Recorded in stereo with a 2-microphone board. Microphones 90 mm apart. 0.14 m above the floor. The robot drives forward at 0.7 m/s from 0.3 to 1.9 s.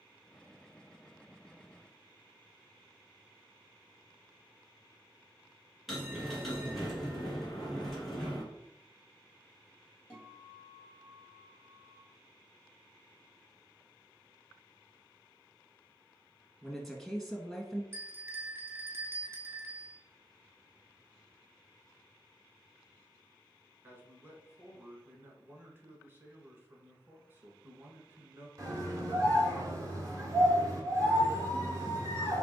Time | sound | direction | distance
5.9 | a bell | centre (ahead or behind) | 1.9 m
10.1 | a guitar | 25° left (ahead or behind) | 2.5 m
16.6 | a woman speaking | centre (ahead or behind) | 1.1 m
17.9 | a bell | 25° right (ahead or behind) | 1.0 m
23.8 | a man speaking | 25° right (ahead or behind) | 1.2 m
28.6 | a scream | 40° right (ahead or behind) | 1.8 m